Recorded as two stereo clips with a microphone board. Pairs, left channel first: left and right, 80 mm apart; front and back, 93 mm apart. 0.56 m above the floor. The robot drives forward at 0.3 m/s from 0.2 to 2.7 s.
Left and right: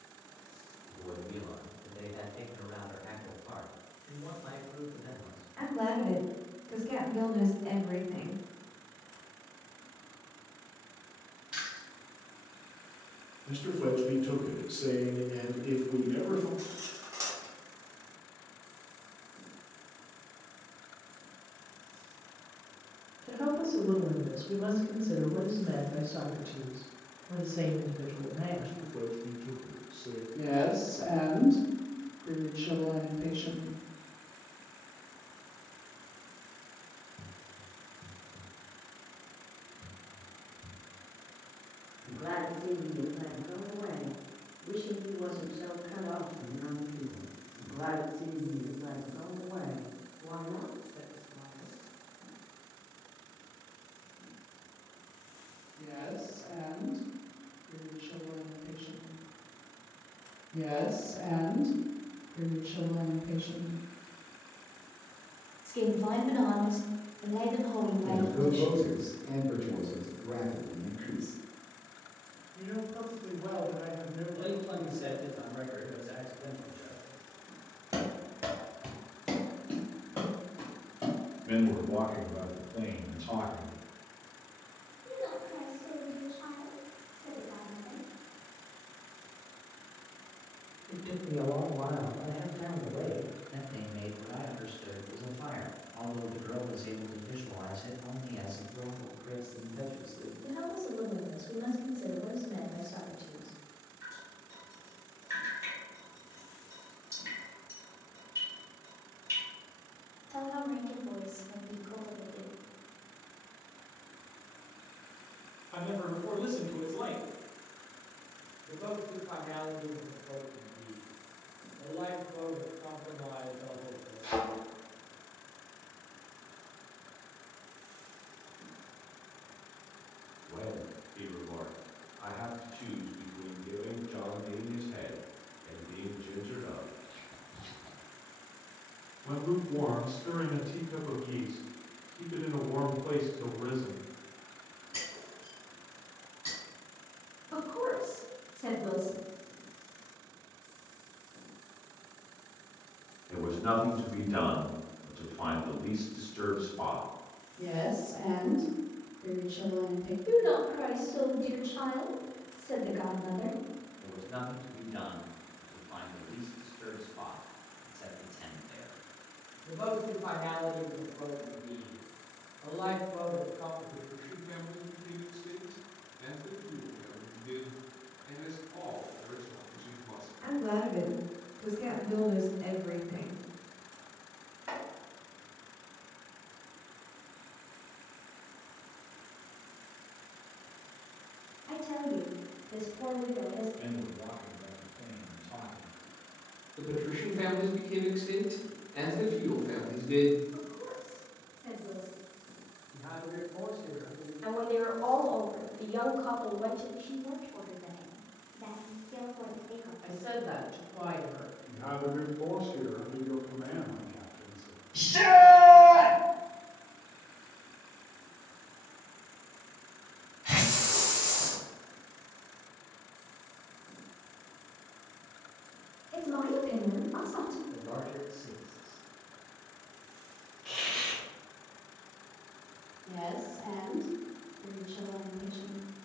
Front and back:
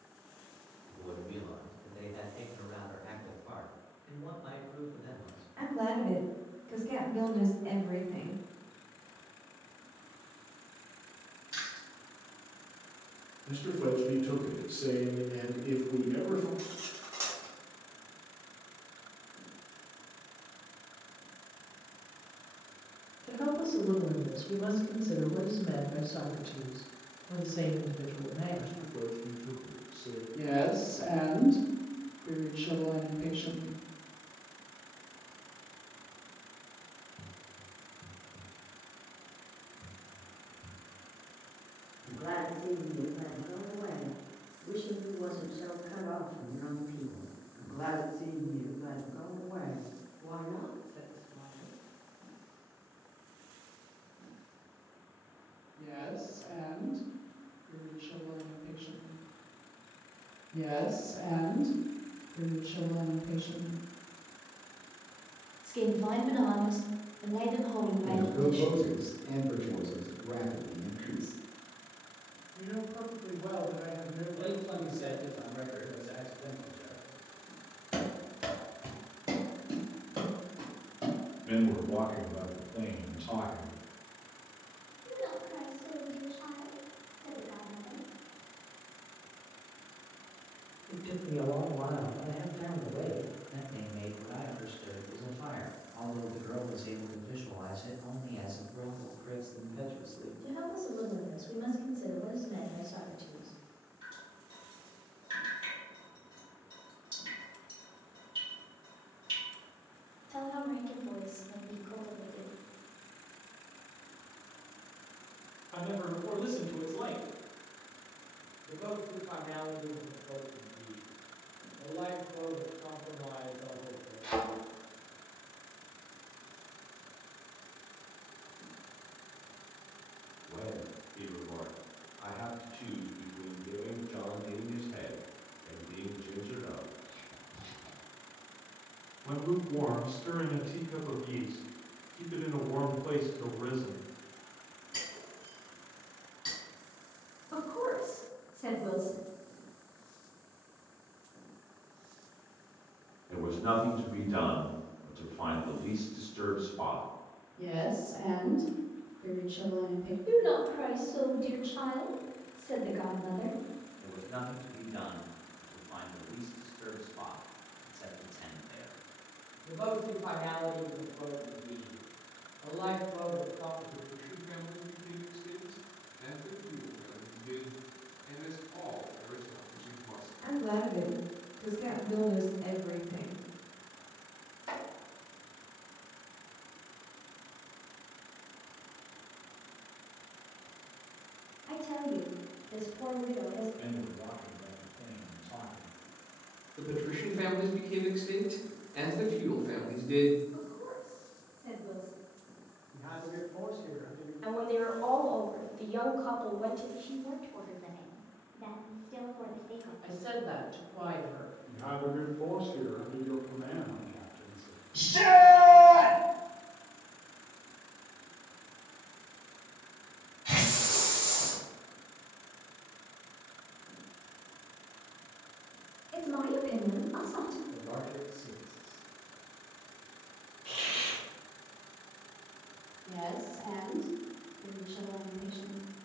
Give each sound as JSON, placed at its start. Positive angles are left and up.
{"t": 0.9, "sound": "a man speaking", "azimuth_deg": 70, "distance_m": 1.3}
{"t": 5.6, "sound": "a woman speaking", "azimuth_deg": 160, "distance_m": 1.0}
{"t": 11.5, "sound": "chewing", "azimuth_deg": -160, "distance_m": 1.3}
{"t": 13.5, "sound": "a man speaking", "azimuth_deg": 140, "distance_m": 1.1}
{"t": 16.6, "sound": "cutlery clinking", "azimuth_deg": -130, "distance_m": 0.7}
{"t": 23.2, "sound": "a woman speaking", "azimuth_deg": -60, "distance_m": 0.7}
{"t": 28.6, "sound": "a man speaking", "azimuth_deg": -175, "distance_m": 1.1}
{"t": 30.3, "sound": "a woman speaking", "azimuth_deg": 75, "distance_m": 0.9}
{"t": 37.2, "sound": "footsteps", "azimuth_deg": 5, "distance_m": 0.6}
{"t": 42.0, "sound": "a woman speaking", "azimuth_deg": -165, "distance_m": 1.8}
{"t": 47.5, "sound": "a woman speaking", "azimuth_deg": -85, "distance_m": 1.1}
{"t": 50.2, "sound": "a woman speaking", "azimuth_deg": -120, "distance_m": 1.4}
{"t": 55.8, "sound": "a woman speaking", "azimuth_deg": 140, "distance_m": 0.8}
{"t": 60.5, "sound": "a woman speaking", "azimuth_deg": -150, "distance_m": 2.0}
{"t": 65.7, "sound": "a woman speaking", "azimuth_deg": 110, "distance_m": 0.6}
{"t": 68.0, "sound": "a man speaking", "azimuth_deg": 130, "distance_m": 1.3}
{"t": 72.5, "sound": "a man speaking", "azimuth_deg": -170, "distance_m": 0.7}
{"t": 74.3, "sound": "a man speaking", "azimuth_deg": -115, "distance_m": 1.0}
{"t": 77.9, "sound": "running footsteps", "azimuth_deg": -80, "distance_m": 0.7}
{"t": 81.5, "sound": "a man speaking", "azimuth_deg": -105, "distance_m": 0.9}
{"t": 85.0, "sound": "a woman speaking", "azimuth_deg": 115, "distance_m": 1.5}
{"t": 90.9, "sound": "a man speaking", "azimuth_deg": 110, "distance_m": 1.0}
{"t": 93.5, "sound": "a man speaking", "azimuth_deg": 160, "distance_m": 1.2}
{"t": 98.7, "sound": "a man speaking", "azimuth_deg": -150, "distance_m": 1.0}
{"t": 100.4, "sound": "a woman speaking", "azimuth_deg": -155, "distance_m": 1.7}
{"t": 104.0, "sound": "dripping", "azimuth_deg": -150, "distance_m": 1.5}
{"t": 110.3, "sound": "a woman speaking", "azimuth_deg": -130, "distance_m": 1.3}
{"t": 115.7, "sound": "a man speaking", "azimuth_deg": 45, "distance_m": 0.9}
{"t": 118.7, "sound": "a man speaking", "azimuth_deg": 120, "distance_m": 0.8}
{"t": 124.2, "sound": "a thud", "azimuth_deg": 80, "distance_m": 0.8}
{"t": 130.5, "sound": "a man speaking", "azimuth_deg": 135, "distance_m": 0.7}
{"t": 137.0, "sound": "whispering", "azimuth_deg": 15, "distance_m": 1.0}
{"t": 139.2, "sound": "a man speaking", "azimuth_deg": 105, "distance_m": 1.3}
{"t": 144.9, "sound": "breaking glass", "azimuth_deg": -150, "distance_m": 1.9}
{"t": 147.5, "sound": "a woman speaking", "azimuth_deg": 45, "distance_m": 0.9}
{"t": 153.3, "sound": "a man speaking", "azimuth_deg": 155, "distance_m": 1.1}
{"t": 157.6, "sound": "a woman speaking", "azimuth_deg": 120, "distance_m": 1.3}
{"t": 160.3, "sound": "a woman speaking", "azimuth_deg": 120, "distance_m": 1.2}
{"t": 164.0, "sound": "a man speaking", "azimuth_deg": 170, "distance_m": 0.8}
{"t": 169.6, "sound": "a man speaking", "azimuth_deg": 140, "distance_m": 1.8}
{"t": 173.8, "sound": "a man speaking", "azimuth_deg": 65, "distance_m": 1.2}
{"t": 180.4, "sound": "a woman speaking", "azimuth_deg": -145, "distance_m": 1.8}
{"t": 184.7, "sound": "chopping", "azimuth_deg": -150, "distance_m": 1.1}
{"t": 191.7, "sound": "a woman speaking", "azimuth_deg": 135, "distance_m": 2.0}
{"t": 193.8, "sound": "a man speaking", "azimuth_deg": 180, "distance_m": 1.2}
{"t": 196.8, "sound": "a man speaking", "azimuth_deg": 130, "distance_m": 0.7}
{"t": 200.5, "sound": "a woman speaking", "azimuth_deg": 170, "distance_m": 1.1}
{"t": 202.9, "sound": "a man speaking", "azimuth_deg": 140, "distance_m": 0.9}
{"t": 204.4, "sound": "a woman speaking", "azimuth_deg": -100, "distance_m": 0.9}
{"t": 207.0, "sound": "a woman speaking", "azimuth_deg": -115, "distance_m": 0.6}
{"t": 210.0, "sound": "a woman speaking", "azimuth_deg": -150, "distance_m": 1.7}
{"t": 211.7, "sound": "a man speaking", "azimuth_deg": 105, "distance_m": 1.0}
{"t": 214.9, "sound": "a shout", "azimuth_deg": 180, "distance_m": 1.5}
{"t": 220.4, "sound": "a hiss", "azimuth_deg": -160, "distance_m": 1.5}
{"t": 226.1, "sound": "a woman speaking", "azimuth_deg": 80, "distance_m": 1.0}
{"t": 227.7, "sound": "a man speaking", "azimuth_deg": 130, "distance_m": 1.8}
{"t": 230.7, "sound": "a hiss", "azimuth_deg": 175, "distance_m": 0.7}
{"t": 233.1, "sound": "a woman speaking", "azimuth_deg": -140, "distance_m": 1.8}